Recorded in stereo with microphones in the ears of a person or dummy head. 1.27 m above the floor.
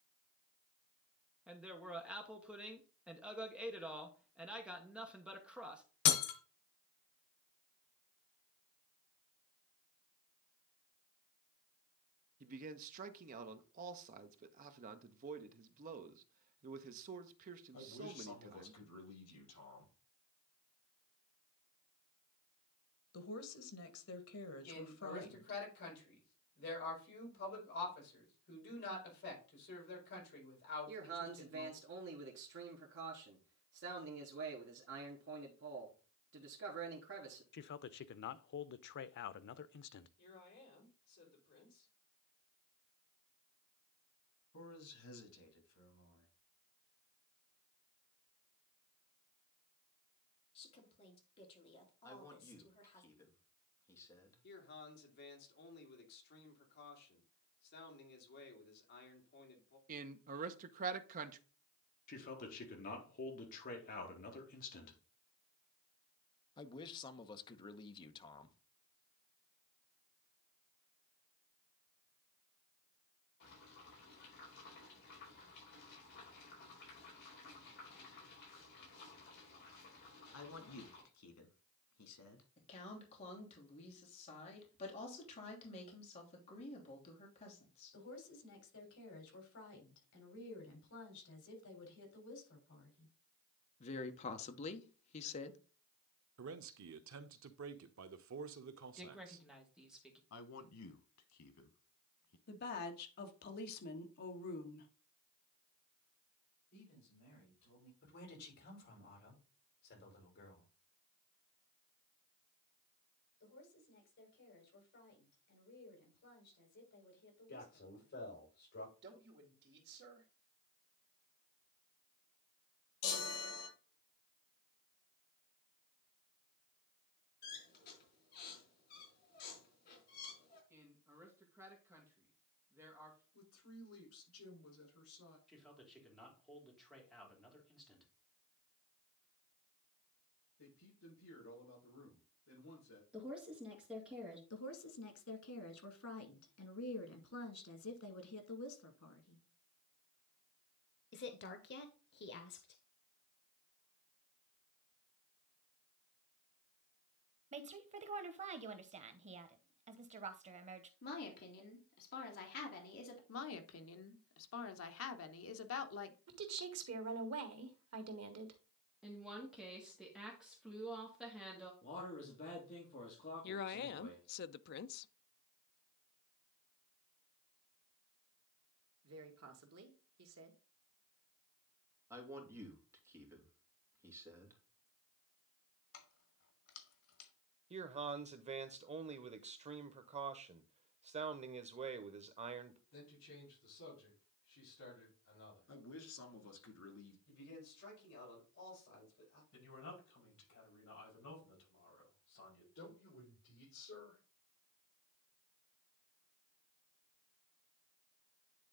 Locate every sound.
1.5 s a man speaking: 5° right (ahead or behind), 0.9 m
6.0 s breaking glass: 55° left (ahead or behind), 2 m
12.4 s a man speaking: 45° right (ahead or behind), 0.9 m
17.7 s a man speaking: 80° left, 6 m
23.1 s a woman speaking: 75° left (ahead or behind), 1.7 m
24.6 s a man speaking: 60° left (ahead or behind), 5 m
30.9 s a man speaking: 60° right (ahead or behind), 1.3 m
37.5 s a man speaking: 60° left (ahead or behind), 0.5 m
40.2 s a woman speaking: 50° left (ahead or behind), 4.5 m
44.5 s a man speaking: 80° left, 2.5 m
50.5 s a woman speaking: 30° left (ahead or behind), 2.5 m
52.0 s a man speaking: 15° left (ahead or behind), 2.5 m
54.4 s a man speaking: 55° left (ahead or behind), 2 m
59.9 s a man speaking: 45° right (ahead or behind), 0.9 m
62.1 s a man speaking: 45° left (ahead or behind), 1.9 m
66.6 s a man speaking: 25° left (ahead or behind), 0.7 m
73.4 s boiling: 60° left (ahead or behind), 5 m
80.3 s a man speaking: 85° left, 2.5 m
82.6 s a woman speaking: 35° left (ahead or behind), 3 m
87.9 s a woman speaking: 70° left (ahead or behind), 3.5 m
93.8 s a woman speaking: 35° left (ahead or behind), 1.0 m
96.4 s a man speaking: 70° right (ahead or behind), 0.8 m
99.0 s a woman speaking: 5° right (ahead or behind), 2.5 m
100.3 s a man speaking: 75° left (ahead or behind), 1.2 m
102.5 s a woman speaking: 55° left (ahead or behind), 1.3 m
106.7 s a man speaking: 55° left (ahead or behind), 5 m
108.0 s a man speaking: 55° left (ahead or behind), 5 m
113.4 s a woman speaking: 60° left (ahead or behind), 6.5 m
117.5 s a man speaking: 55° left (ahead or behind), 5.5 m
119.0 s a man speaking: 55° right (ahead or behind), 2.5 m
123.0 s a chime: 85° left, 5.5 m
127.4 s a squeak: 50° left (ahead or behind), 4 m
130.7 s a man speaking: 15° right (ahead or behind), 2.5 m
133.3 s a woman speaking: 80° left, 4.5 m
135.5 s a man speaking: centre (ahead or behind), 2.5 m
140.6 s a man speaking: 80° left, 6.5 m
143.1 s a woman speaking: 5° right (ahead or behind), 2.5 m
144.5 s a woman speaking: 80° left, 2 m
151.1 s a woman speaking: 50° left (ahead or behind), 0.7 m
157.5 s a woman speaking: 35° right (ahead or behind), 0.7 m
161.0 s a woman speaking: 55° left (ahead or behind), 1.9 m
163.3 s a woman speaking: 80° left, 0.9 m
166.3 s a woman speaking: 80° right, 1.7 m
169.0 s a woman speaking: 5° right (ahead or behind), 1.7 m
171.8 s a man speaking: 40° left (ahead or behind), 1.9 m
173.4 s a woman speaking: 55° left (ahead or behind), 0.5 m
179.0 s a woman speaking: 75° right (ahead or behind), 1.5 m
182.1 s a man speaking: 15° right (ahead or behind), 2.5 m
185.9 s keys jangling: 75° left (ahead or behind), 1.6 m
187.7 s a man speaking: 35° right (ahead or behind), 0.6 m
192.9 s a man speaking: 70° left (ahead or behind), 4.5 m
195.7 s a man speaking: 85° left, 2.5 m
197.3 s a man speaking: 60° left (ahead or behind), 6.5 m
199.5 s a man speaking: 65° left (ahead or behind), 6.5 m
202.8 s a man speaking: 55° left (ahead or behind), 6 m